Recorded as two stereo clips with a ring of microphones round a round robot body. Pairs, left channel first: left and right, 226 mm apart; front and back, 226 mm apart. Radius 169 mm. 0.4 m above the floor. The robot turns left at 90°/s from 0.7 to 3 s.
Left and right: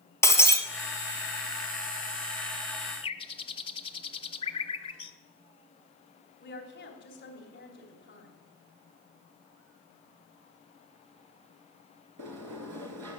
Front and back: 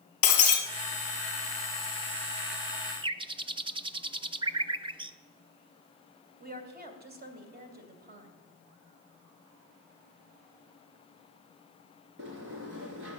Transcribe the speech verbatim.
We are camped just on the edge of the pond.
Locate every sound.
0.2 s breaking glass: 10° left, 2.5 m
3.0 s a bird: 130° left, 0.8 m
6.4 s a woman speaking: 140° left, 3 m
12.2 s a sliding door: 125° right, 1.3 m